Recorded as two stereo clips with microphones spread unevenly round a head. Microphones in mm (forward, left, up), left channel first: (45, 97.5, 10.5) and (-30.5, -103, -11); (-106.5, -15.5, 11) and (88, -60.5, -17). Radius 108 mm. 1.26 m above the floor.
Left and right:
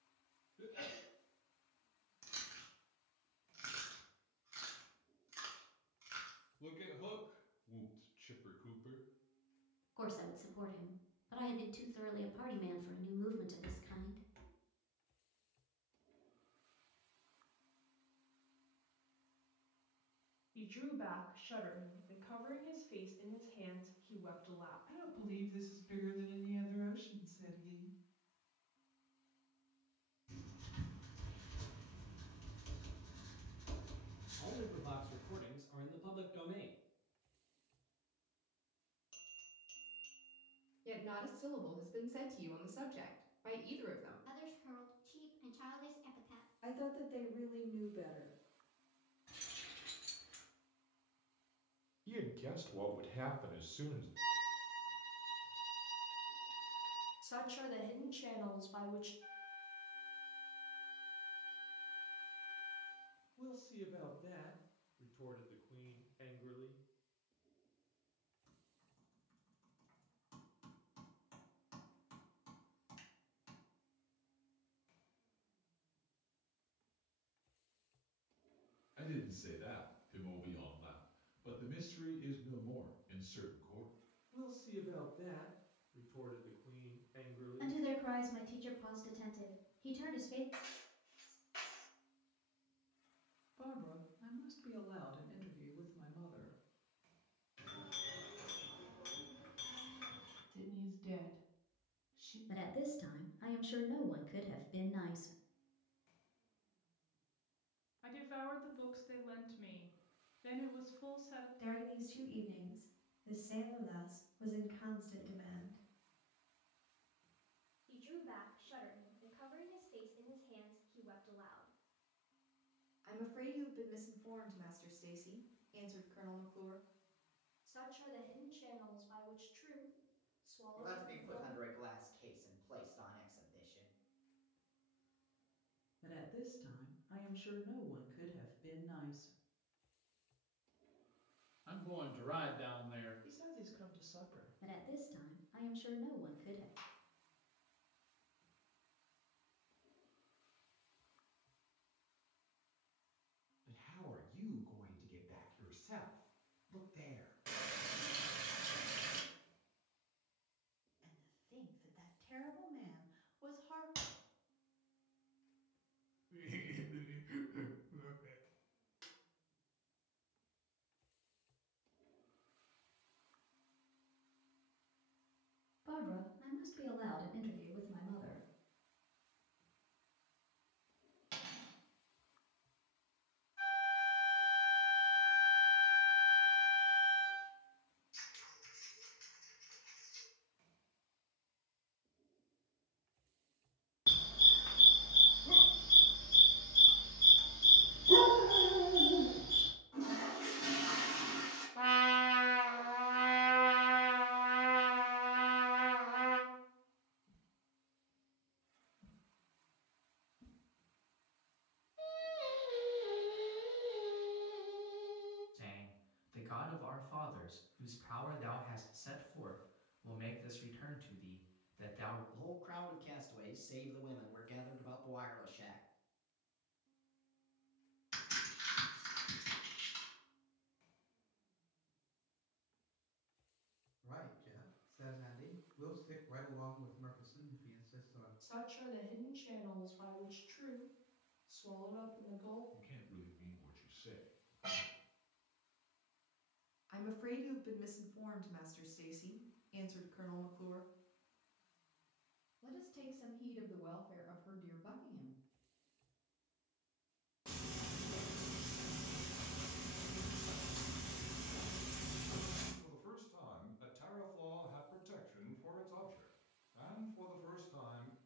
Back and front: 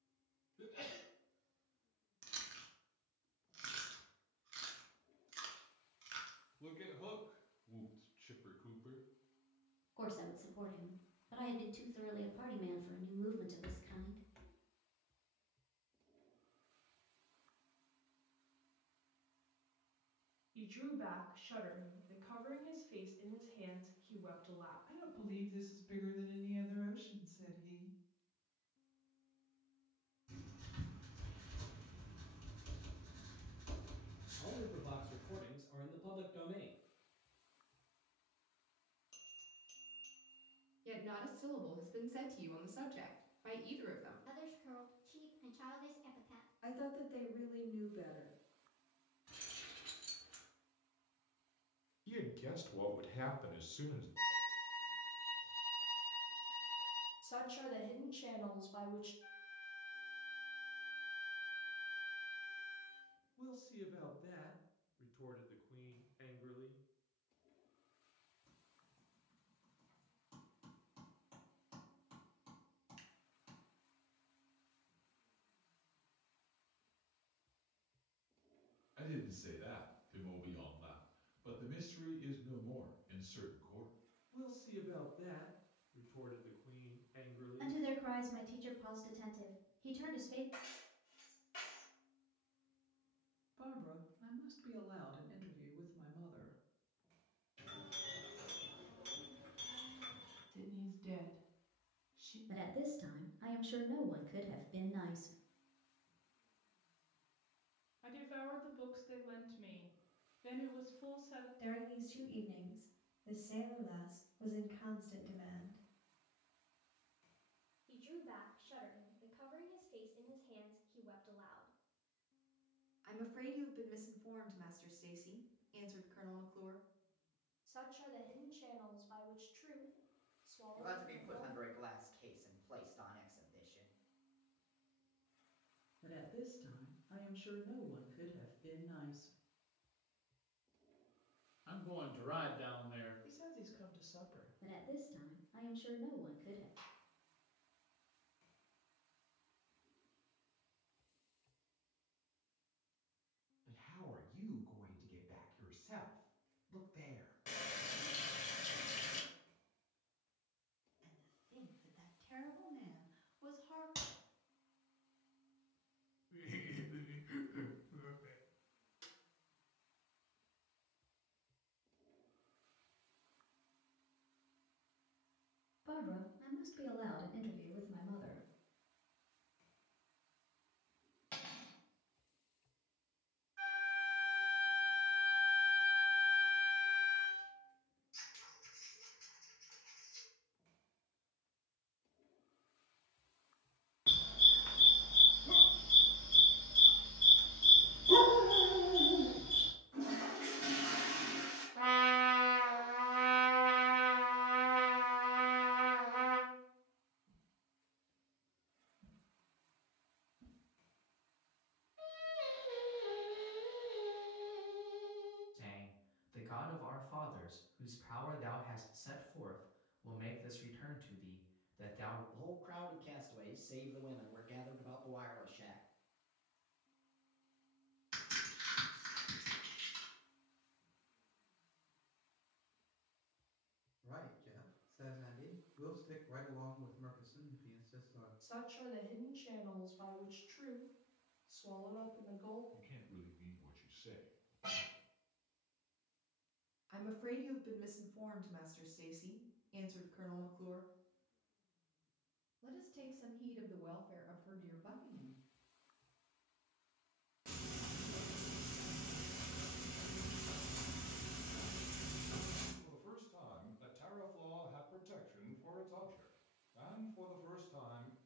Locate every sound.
0.6 s a sneeze: 125° left, 1.3 m
2.2 s chewing: 35° right, 0.5 m
6.6 s a man speaking: 75° left, 0.6 m
10.0 s a woman speaking: 100° left, 0.7 m
13.6 s a rattle: 95° right, 0.7 m
20.6 s a woman speaking: 15° right, 1.2 m
24.9 s a woman speaking: 85° left, 1.7 m
30.3 s writing: 10° left, 1.8 m
34.4 s a man speaking: 60° left, 0.9 m
39.1 s a bell: 120° left, 0.8 m
40.9 s a woman speaking: 35° right, 1.0 m
44.2 s a woman speaking: 70° left, 1.0 m
46.6 s a woman speaking: 135° left, 0.8 m
49.3 s keys jangling: 10° right, 1.4 m
52.1 s a man speaking: 175° left, 0.5 m
54.2 s a violin: 115° right, 0.5 m
57.2 s a woman speaking: 95° left, 0.6 m
59.2 s a flute: 155° left, 1.1 m
63.4 s a man speaking: 130° left, 0.5 m
68.5 s typing on a keyboard: 50° left, 1.1 m
73.0 s scissors: 5° left, 0.5 m
79.0 s a man speaking: 20° left, 1.4 m
84.3 s a man speaking: 145° left, 0.6 m
87.6 s a woman speaking: 5° left, 0.9 m
90.5 s keys jangling: 115° left, 1.0 m
93.6 s a woman speaking: 25° right, 0.9 m
97.6 s a clink: 50° left, 1.1 m
100.5 s a woman speaking: 45° right, 1.2 m
102.5 s a woman speaking: 30° left, 0.6 m
108.0 s a woman speaking: 105° left, 0.6 m
111.6 s a woman speaking: 90° left, 1.7 m
117.9 s a woman speaking: 75° right, 0.6 m
123.0 s a woman speaking: 35° right, 0.9 m
127.7 s a woman speaking: 30° left, 1.2 m
130.8 s a man speaking: 40° right, 1.1 m
136.0 s a woman speaking: 105° left, 0.6 m
141.7 s a man speaking: 155° left, 1.2 m
143.2 s a woman speaking: 150° right, 0.6 m
144.6 s a woman speaking: 95° left, 0.6 m
146.8 s a gunshot: 60° left, 0.5 m
153.7 s a woman speaking: 85° left, 1.6 m
157.5 s a running tap: 160° right, 0.5 m
161.0 s a woman speaking: 30° right, 1.1 m
163.9 s a clap: 85° right, 0.7 m
166.3 s laughter: 165° right, 0.6 m
169.0 s a snare drum: 5° right, 0.8 m
175.8 s a woman speaking: 155° left, 1.3 m
181.3 s cutlery clinking: 120° right, 0.6 m
183.6 s a flute: 5° left, 1.8 m
188.1 s scissors: 95° left, 1.9 m
194.1 s a dog barking: 115° left, 0.8 m
199.9 s a toilet flushing: 10° left, 1.7 m
201.8 s a trumpet: 5° left, 0.6 m
207.3 s a whoosh: 10° left, 0.7 m
212.0 s singing: 25° left, 1.5 m
215.5 s a man speaking: 95° left, 1.7 m
222.3 s a man speaking: 65° left, 0.8 m
228.1 s a crack: 10° left, 1.7 m
234.0 s a man speaking: 75° left, 1.2 m
238.4 s a woman speaking: 95° left, 1.6 m
242.7 s a man speaking: 35° left, 1.0 m
244.6 s a guitar: 55° right, 0.6 m
246.9 s a woman speaking: 50° left, 0.8 m
252.6 s a woman speaking: 5° left, 0.6 m
257.4 s frying: 20° left, 1.2 m
262.8 s a man speaking: 100° left, 0.8 m